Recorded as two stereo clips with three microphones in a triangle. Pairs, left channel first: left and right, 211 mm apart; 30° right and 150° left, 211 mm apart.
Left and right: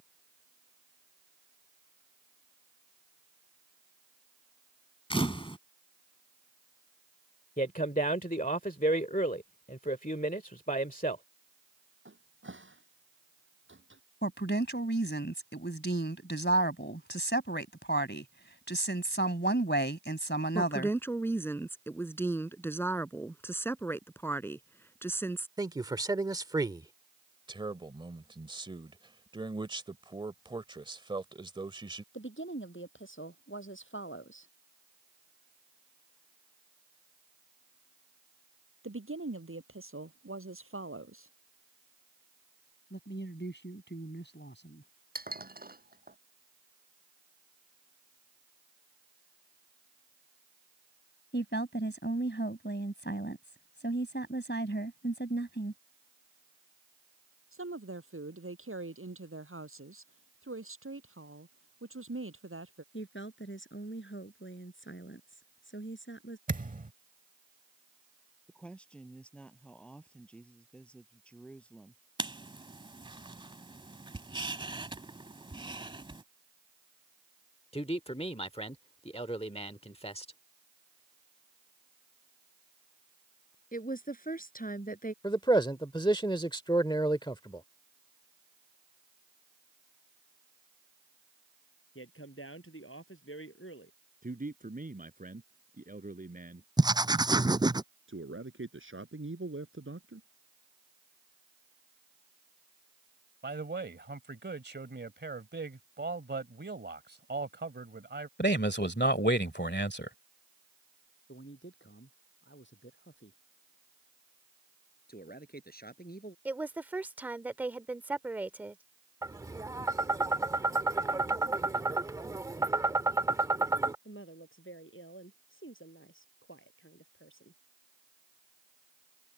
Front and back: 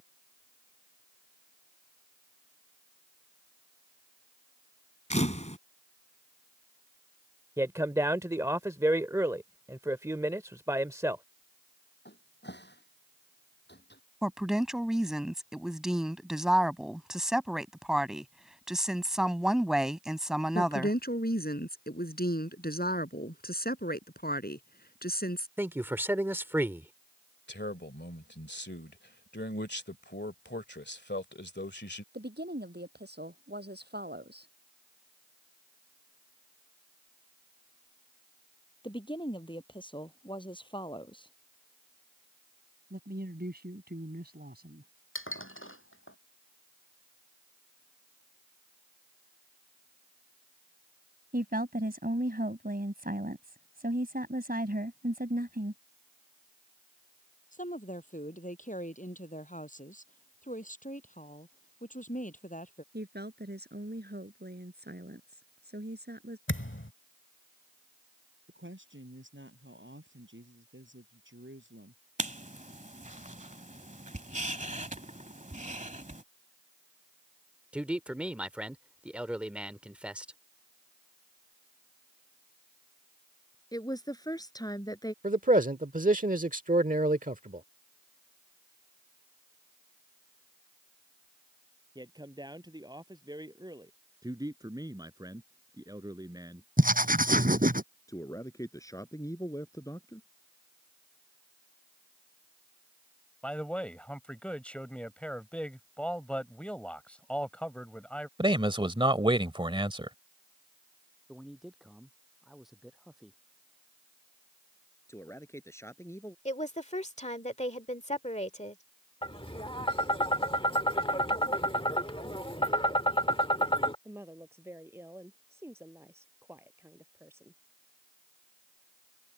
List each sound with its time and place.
5.1 s a camera shutter: 25° left
7.6 s a man speaking: 85° left
12.1 s a cupboard door: 65° right
14.2 s a woman speaking: 65° left
20.6 s a woman speaking: 10° left
25.6 s a man speaking: 140° right
27.5 s a man speaking: 25° right
32.1 s a woman speaking: 110° left
38.8 s a woman speaking: 95° right
42.9 s a man speaking: 115° left
45.1 s dishes clattering: 45° right
51.3 s a woman speaking: 110° left
57.5 s a woman speaking: 80° right
62.9 s a woman speaking: 115° left
66.5 s a thud: 40° right
68.5 s a woman speaking: 175° left
72.2 s writing: 155° right
77.7 s a man speaking: 70° left
83.7 s a woman speaking: 40° left
85.2 s a man speaking: 145° left
92.0 s a man speaking: 80° left
94.2 s a man speaking: 140° right
96.8 s writing: 160° right
98.1 s a man speaking: 105° right
103.4 s a man speaking: 115° right
108.4 s a man speaking: 90° left
111.3 s a man speaking: 60° left
115.1 s a man speaking: 45° left
116.5 s a woman speaking: 15° right
119.2 s tapping: 40° right
124.0 s a woman speaking: 70° left